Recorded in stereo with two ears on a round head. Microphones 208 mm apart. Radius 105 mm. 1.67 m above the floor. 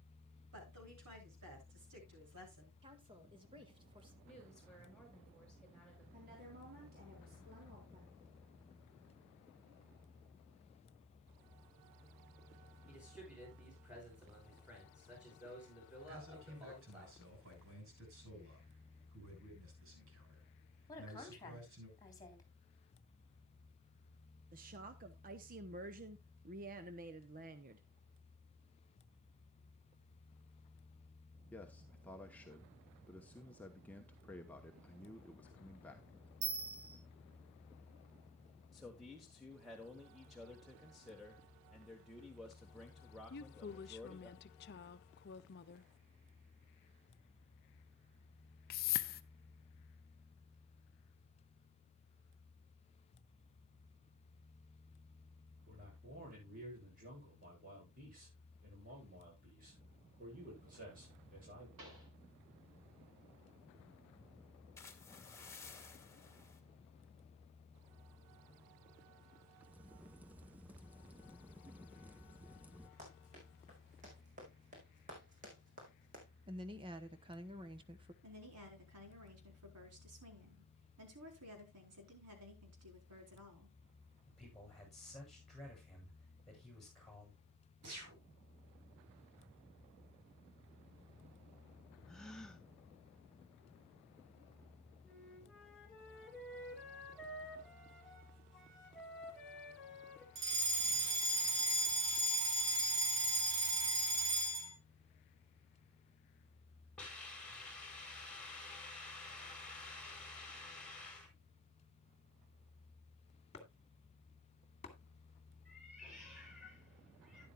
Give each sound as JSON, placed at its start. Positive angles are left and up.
{"t": 0.5, "sound": "a woman speaking", "side_deg": -85, "distance_m": 7.5}
{"t": 2.8, "sound": "a woman speaking", "side_deg": -20, "distance_m": 1.9}
{"t": 4.2, "sound": "a woman speaking", "side_deg": 5, "distance_m": 6.5}
{"t": 6.1, "sound": "a woman speaking", "side_deg": -40, "distance_m": 3.5}
{"t": 12.9, "sound": "a man speaking", "side_deg": -5, "distance_m": 8.5}
{"t": 16.1, "sound": "a man speaking", "side_deg": -65, "distance_m": 7.0}
{"t": 20.9, "sound": "a woman speaking", "side_deg": 15, "distance_m": 3.5}
{"t": 24.5, "sound": "a woman speaking", "side_deg": -40, "distance_m": 0.7}
{"t": 31.5, "sound": "a man speaking", "side_deg": 5, "distance_m": 0.9}
{"t": 36.4, "sound": "a bell", "side_deg": -35, "distance_m": 1.8}
{"t": 38.7, "sound": "a man speaking", "side_deg": 0, "distance_m": 1.3}
{"t": 43.3, "sound": "a woman speaking", "side_deg": 45, "distance_m": 0.8}
{"t": 48.7, "sound": "a whoosh", "side_deg": 40, "distance_m": 0.7}
{"t": 55.7, "sound": "a man speaking", "side_deg": -40, "distance_m": 9.0}
{"t": 61.8, "sound": "a pop", "side_deg": -65, "distance_m": 4.5}
{"t": 64.8, "sound": "a splash", "side_deg": 15, "distance_m": 1.8}
{"t": 69.6, "sound": "a crack", "side_deg": -5, "distance_m": 0.6}
{"t": 73.0, "sound": "running footsteps", "side_deg": -30, "distance_m": 6.5}
{"t": 76.5, "sound": "a woman speaking", "side_deg": -20, "distance_m": 1.0}
{"t": 78.2, "sound": "a woman speaking", "side_deg": -70, "distance_m": 4.5}
{"t": 84.3, "sound": "a man speaking", "side_deg": 0, "distance_m": 8.0}
{"t": 87.8, "sound": "a gunshot", "side_deg": -75, "distance_m": 7.0}
{"t": 92.1, "sound": "a gasp", "side_deg": 5, "distance_m": 0.9}
{"t": 95.0, "sound": "a flute", "side_deg": 0, "distance_m": 3.0}
{"t": 100.3, "sound": "a fire alarm", "side_deg": -55, "distance_m": 2.5}
{"t": 107.0, "sound": "a hiss", "side_deg": 5, "distance_m": 5.0}
{"t": 113.5, "sound": "chopping", "side_deg": 25, "distance_m": 2.0}
{"t": 115.7, "sound": "a cat meowing", "side_deg": -5, "distance_m": 7.5}